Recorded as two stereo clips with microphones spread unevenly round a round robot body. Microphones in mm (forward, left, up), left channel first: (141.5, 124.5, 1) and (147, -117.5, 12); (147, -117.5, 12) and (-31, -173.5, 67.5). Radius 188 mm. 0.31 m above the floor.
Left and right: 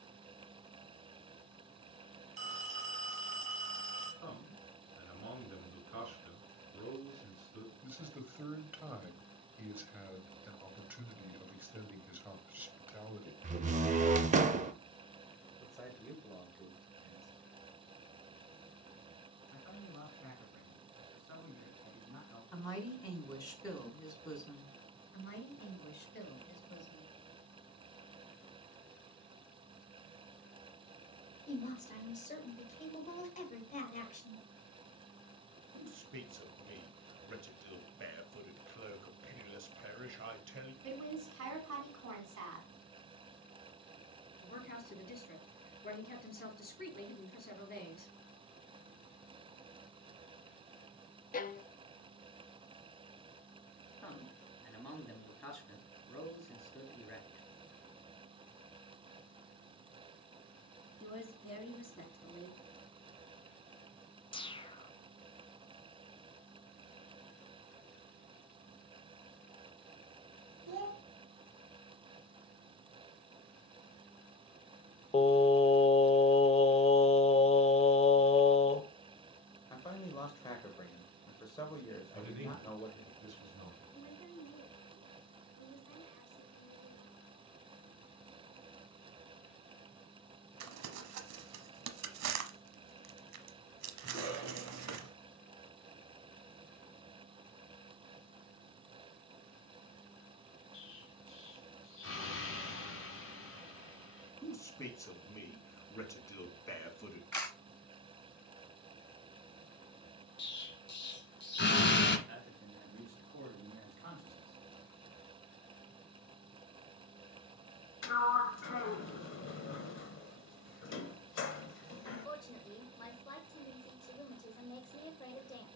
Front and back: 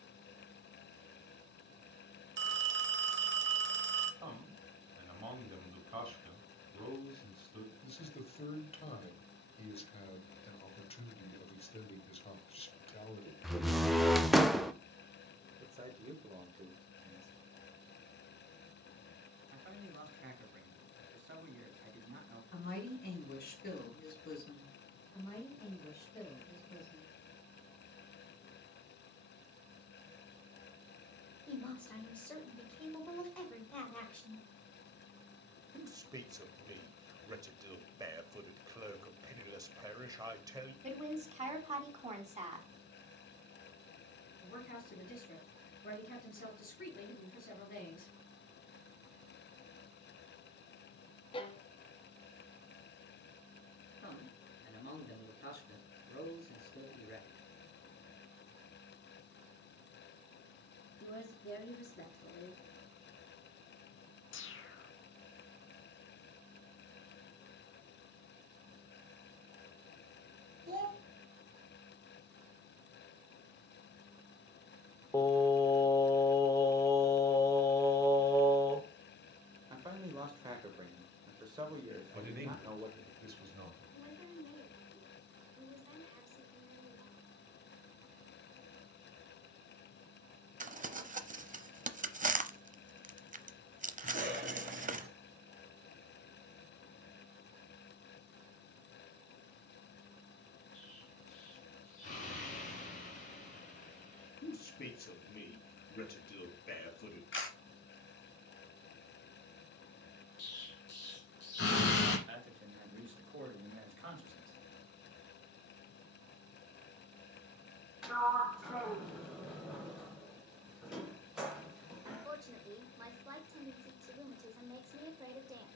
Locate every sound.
2.4 s a phone ringing: 155° right, 1.0 m
4.2 s a man speaking: 100° right, 3.5 m
7.8 s a man speaking: 5° right, 1.7 m
13.4 s a door slam: 50° right, 0.7 m
15.6 s a man speaking: 175° left, 1.3 m
19.5 s a man speaking: 135° right, 3 m
22.5 s a woman speaking: 20° left, 4 m
25.1 s a woman speaking: 70° left, 1.8 m
31.5 s a woman speaking: 70° left, 1.7 m
35.7 s a man speaking: 80° right, 1.4 m
40.8 s a woman speaking: 100° right, 3 m
44.4 s a woman speaking: 45° left, 3.5 m
51.3 s a violin: 50° left, 0.5 m
54.0 s a man speaking: 10° left, 4 m
61.0 s a woman speaking: 25° left, 4 m
64.3 s a whoosh: 20° left, 0.8 m
70.7 s a child speaking: 110° right, 1.2 m
75.1 s singing: 45° left, 0.7 m
79.7 s a man speaking: 120° left, 0.9 m
82.1 s a man speaking: 130° right, 2 m
83.9 s a woman speaking: 100° right, 3.5 m
90.6 s crumpling: 105° right, 0.8 m
94.0 s a cough: 125° right, 3 m
100.7 s an explosion: 65° left, 2 m
104.4 s a man speaking: 15° left, 3 m
107.3 s a camera shutter: 10° left, 4 m
110.4 s an explosion: 45° left, 1.6 m
112.3 s a man speaking: 150° right, 2.5 m
118.0 s a sliding door: 100° left, 0.7 m
122.0 s a woman speaking: 110° left, 0.9 m